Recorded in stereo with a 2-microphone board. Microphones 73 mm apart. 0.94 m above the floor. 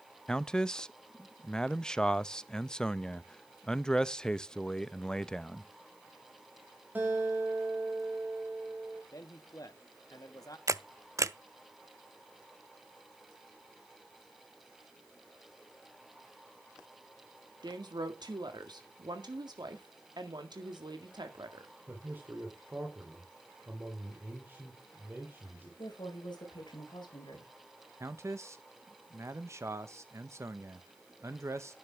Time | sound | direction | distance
0.3 | a man speaking | 10° left (ahead or behind) | 0.5 m
7.0 | a guitar | 25° right (ahead or behind) | 5.5 m
9.1 | a man speaking | 50° left (ahead or behind) | 1.7 m
10.7 | a camera shutter | 45° right (ahead or behind) | 0.5 m
17.6 | a woman speaking | 70° right (ahead or behind) | 2.0 m
21.9 | a man speaking | 25° right (ahead or behind) | 3.5 m
25.8 | a woman speaking | 85° left | 5.5 m
28.0 | a man speaking | 40° right (ahead or behind) | 1.1 m